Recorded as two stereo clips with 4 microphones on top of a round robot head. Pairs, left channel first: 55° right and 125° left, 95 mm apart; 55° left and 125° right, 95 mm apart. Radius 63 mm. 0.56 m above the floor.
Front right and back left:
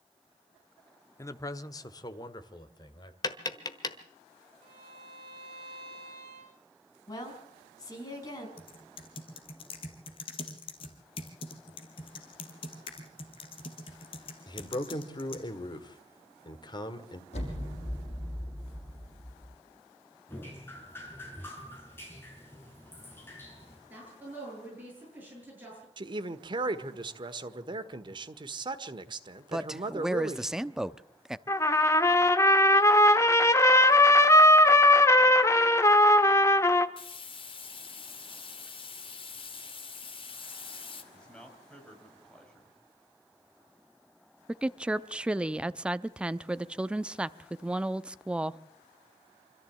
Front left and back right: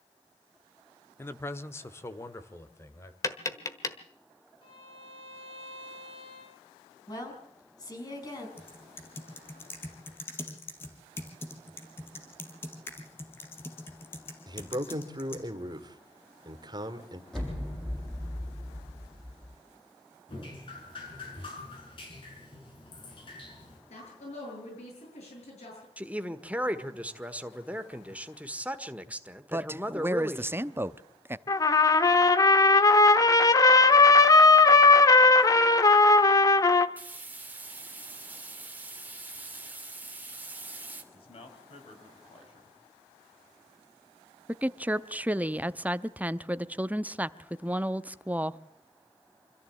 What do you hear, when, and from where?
1.2 s a man speaking: 5° right, 0.9 m; by 3.1 s 10° right, 2.5 m
3.2 s tapping: 5° right, 1.4 m
4.6 s a violin: 85° left, 6 m
7.1 s a woman speaking: straight ahead, 6 m
8.6 s typing on a keyboard: 15° right, 2.5 m
14.5 s a man speaking: 85° right, 2.5 m
17.3 s an explosion: 30° right, 6 m
20.3 s dripping: 15° left, 6 m
23.9 s a woman speaking: 55° left, 10 m
26.0 s a man speaking: 160° left, 1.6 m
29.5 s a man speaking: 155° right, 0.7 m
31.5 s a trumpet: 5° left, 1.1 m
37.0 s frying: 55° right, 2.5 m
41.1 s a man speaking: 25° left, 4 m
44.5 s a woman speaking: 170° right, 0.6 m